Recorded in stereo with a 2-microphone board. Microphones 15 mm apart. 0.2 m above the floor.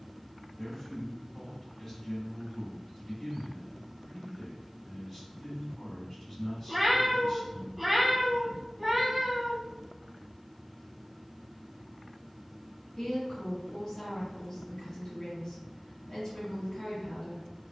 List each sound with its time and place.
0.6 s a man speaking: 10° left (ahead or behind), 1.6 m
6.7 s a cat meowing: 10° right (ahead or behind), 0.7 m
13.0 s a woman speaking: 35° left (ahead or behind), 1.7 m